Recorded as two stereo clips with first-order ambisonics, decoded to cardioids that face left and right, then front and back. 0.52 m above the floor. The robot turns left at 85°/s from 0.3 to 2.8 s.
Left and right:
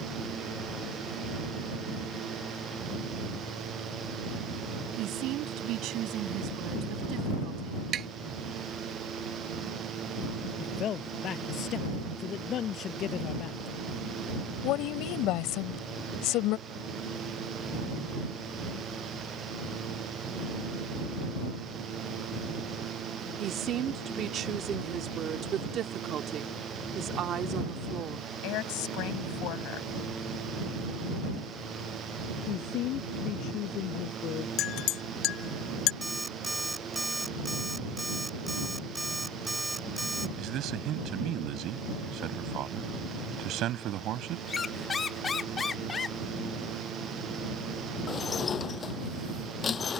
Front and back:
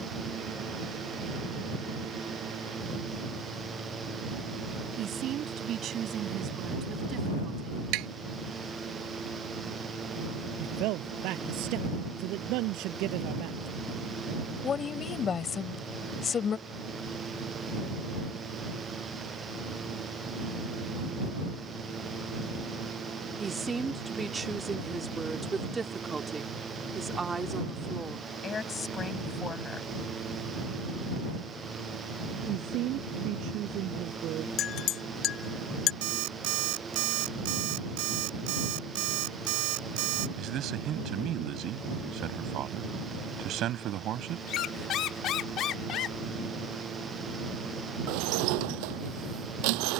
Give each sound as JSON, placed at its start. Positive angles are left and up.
{"t": 5.0, "sound": "a woman speaking", "azimuth_deg": -125}
{"t": 7.9, "sound": "tapping", "azimuth_deg": -150}
{"t": 10.6, "sound": "a man speaking", "azimuth_deg": 145}
{"t": 14.6, "sound": "a woman speaking", "azimuth_deg": 60}
{"t": 23.4, "sound": "a woman speaking", "azimuth_deg": -110}
{"t": 28.4, "sound": "a woman speaking", "azimuth_deg": 65}
{"t": 32.5, "sound": "a woman speaking", "azimuth_deg": 135}
{"t": 34.6, "sound": "a clink", "azimuth_deg": 50}
{"t": 36.0, "sound": "an alarm clock", "azimuth_deg": -175}
{"t": 40.4, "sound": "a man speaking", "azimuth_deg": -135}
{"t": 44.5, "sound": "a squeak", "azimuth_deg": 25}
{"t": 48.1, "sound": "dishes clattering", "azimuth_deg": 160}